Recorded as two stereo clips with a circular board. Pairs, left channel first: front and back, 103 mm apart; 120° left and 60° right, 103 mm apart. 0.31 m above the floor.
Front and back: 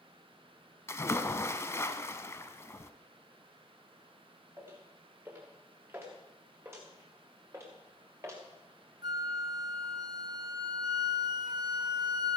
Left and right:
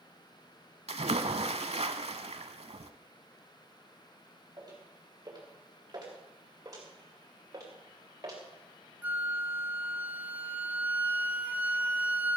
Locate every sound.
0.9 s a splash: 65° right, 0.7 m
4.6 s footsteps: 115° right, 5.5 m
9.0 s a flute: 135° right, 0.7 m